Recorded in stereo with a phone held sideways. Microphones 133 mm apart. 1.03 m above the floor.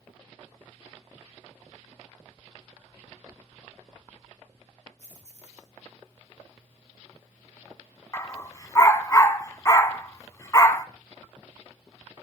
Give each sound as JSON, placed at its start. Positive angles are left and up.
{"t": 5.0, "sound": "keys jangling", "side_deg": -60, "distance_m": 3.0}
{"t": 8.1, "sound": "a dog barking", "side_deg": 25, "distance_m": 0.9}